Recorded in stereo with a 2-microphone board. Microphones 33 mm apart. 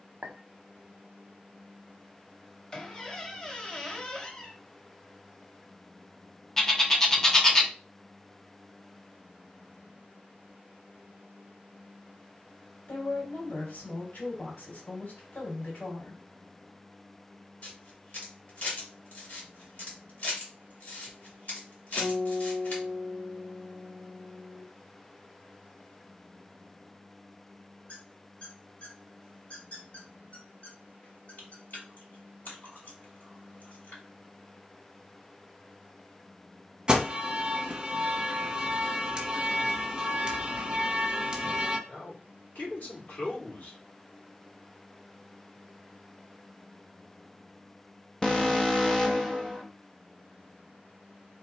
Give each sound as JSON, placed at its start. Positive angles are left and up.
{"t": 0.2, "sound": "a clink", "side_deg": -65, "distance_m": 0.8}
{"t": 2.7, "sound": "a squeak", "side_deg": 20, "distance_m": 1.0}
{"t": 6.6, "sound": "a bird", "side_deg": 20, "distance_m": 0.8}
{"t": 12.9, "sound": "a woman speaking", "side_deg": 75, "distance_m": 3.0}
{"t": 17.6, "sound": "a camera shutter", "side_deg": 60, "distance_m": 2.0}
{"t": 22.0, "sound": "a guitar", "side_deg": 70, "distance_m": 1.7}
{"t": 27.9, "sound": "a squeak", "side_deg": 50, "distance_m": 1.2}
{"t": 31.4, "sound": "chewing", "side_deg": 75, "distance_m": 2.5}
{"t": 36.9, "sound": "an alarm", "side_deg": -20, "distance_m": 1.1}
{"t": 41.9, "sound": "a man speaking", "side_deg": 65, "distance_m": 2.5}
{"t": 48.2, "sound": "an alarm", "side_deg": 25, "distance_m": 0.9}